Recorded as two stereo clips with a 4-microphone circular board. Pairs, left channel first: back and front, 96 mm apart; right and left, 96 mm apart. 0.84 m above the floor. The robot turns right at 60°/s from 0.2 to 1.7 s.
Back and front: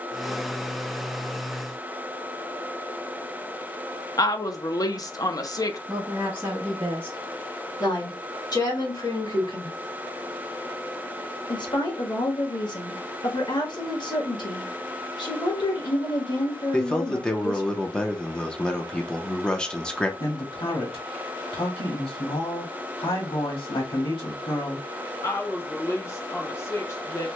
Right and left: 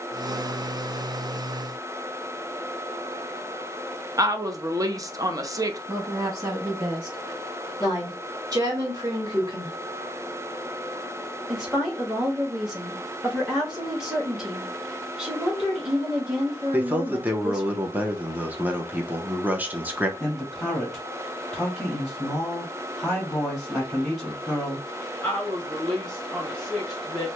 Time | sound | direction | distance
4.2 | a woman speaking | 135° left | 0.5 m
5.9 | a woman speaking | 55° left | 0.8 m
7.8 | a woman speaking | 135° left | 1.9 m
11.5 | a woman speaking | 170° left | 1.3 m
16.7 | a man speaking | 120° left | 0.6 m
20.2 | a man speaking | 175° right | 1.7 m
25.2 | a woman speaking | 165° right | 1.1 m